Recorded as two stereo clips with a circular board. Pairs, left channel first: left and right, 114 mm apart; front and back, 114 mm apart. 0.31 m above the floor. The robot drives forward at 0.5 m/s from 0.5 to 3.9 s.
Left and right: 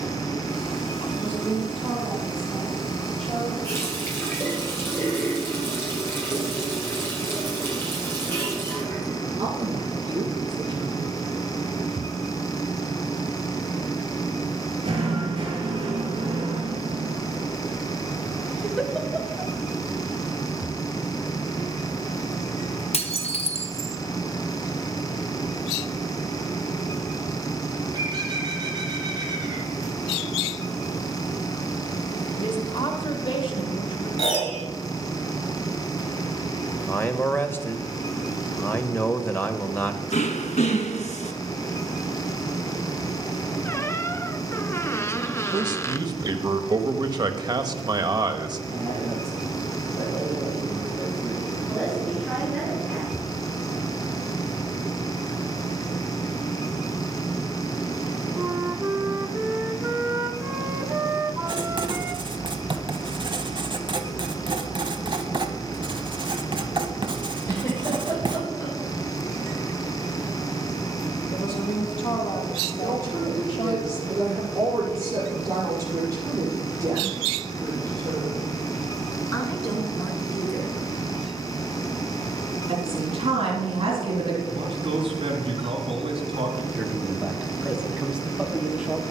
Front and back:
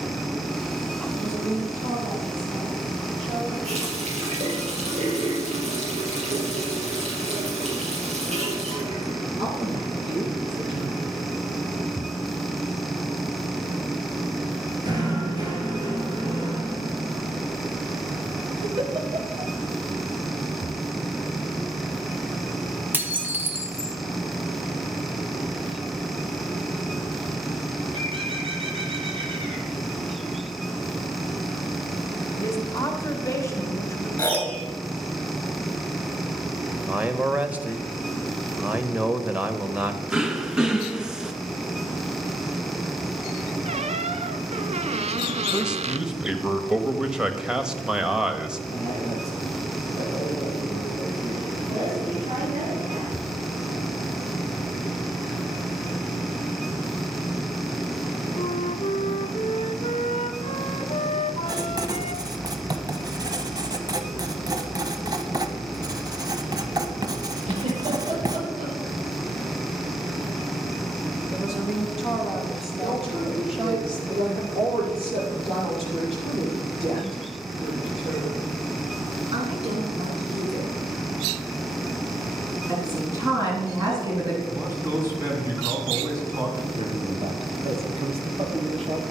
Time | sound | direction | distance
1.1 | a woman speaking | 165° left | 5.5 m
3.6 | a running tap | 160° left | 4.5 m
9.4 | a woman speaking | 140° right | 5 m
14.8 | knocking | 125° right | 4 m
18.6 | a giggle | 175° left | 1.7 m
22.9 | dishes clattering | 105° left | 1.3 m
27.9 | a bird | 140° right | 2 m
32.4 | a woman speaking | 55° left | 1.6 m
34.2 | a piano | 75° left | 3 m
36.7 | a man speaking | 125° left | 0.9 m
40.1 | throat clearing | 95° left | 1.3 m
43.6 | a squeak | 155° left | 0.5 m
45.5 | a man speaking | 100° right | 1.2 m
48.7 | a man speaking | 155° right | 8 m
51.7 | a woman speaking | 175° right | 4.5 m
58.3 | a flute | 25° right | 0.7 m
61.5 | writing | 130° right | 1.2 m
67.5 | a giggle | 155° left | 8 m
71.3 | a woman speaking | 100° left | 1.7 m
72.8 | a woman speaking | 150° right | 8 m
79.3 | a woman speaking | 150° left | 3.5 m
82.7 | a woman speaking | 120° right | 4 m
84.5 | a man speaking | 120° right | 3.5 m
86.8 | a man speaking | 170° right | 1.8 m